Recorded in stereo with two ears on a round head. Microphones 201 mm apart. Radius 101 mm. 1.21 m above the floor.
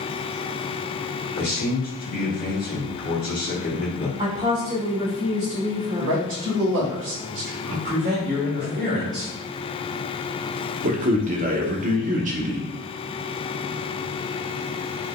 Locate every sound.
1.4 s a man speaking: 45° left (ahead or behind), 1.5 m
4.2 s a woman speaking: 30° right (ahead or behind), 0.9 m
6.0 s a man speaking: 65° right (ahead or behind), 1.6 m
7.7 s a man speaking: 40° right (ahead or behind), 1.0 m
10.8 s a man speaking: 35° right (ahead or behind), 0.8 m